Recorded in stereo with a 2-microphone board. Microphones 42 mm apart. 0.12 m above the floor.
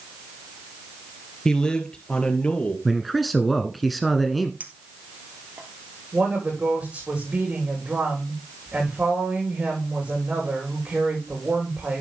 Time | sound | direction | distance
1.4 | a man speaking | 20° left (ahead or behind) | 2.0 m
2.9 | a man speaking | centre (ahead or behind) | 1.1 m
4.6 | a clink | 40° right (ahead or behind) | 2 m
6.1 | a woman speaking | 35° right (ahead or behind) | 9 m